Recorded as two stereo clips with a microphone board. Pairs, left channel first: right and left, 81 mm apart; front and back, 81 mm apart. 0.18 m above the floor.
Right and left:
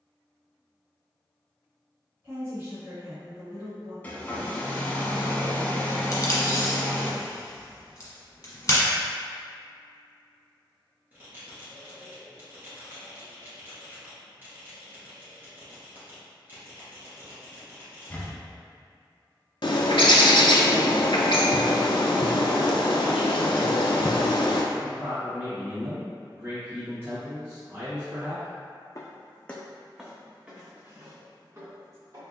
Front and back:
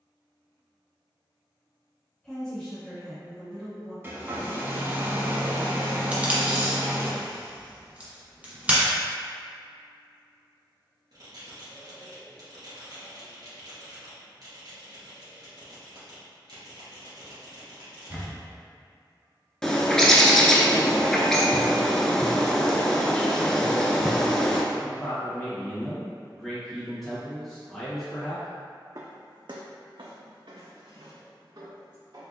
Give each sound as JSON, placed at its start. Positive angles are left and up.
{"t": 2.2, "sound": "a woman speaking", "azimuth_deg": 80, "distance_m": 1.7}
{"t": 4.0, "sound": "a hair dryer", "azimuth_deg": -145, "distance_m": 0.7}
{"t": 6.1, "sound": "tape being pulled", "azimuth_deg": -110, "distance_m": 1.2}
{"t": 11.1, "sound": "a bell", "azimuth_deg": 155, "distance_m": 1.8}
{"t": 18.1, "sound": "a camera shutter", "azimuth_deg": -140, "distance_m": 1.0}
{"t": 19.6, "sound": "a bird", "azimuth_deg": -80, "distance_m": 0.5}
{"t": 24.7, "sound": "a man speaking", "azimuth_deg": 90, "distance_m": 1.3}
{"t": 28.9, "sound": "footsteps", "azimuth_deg": -140, "distance_m": 0.7}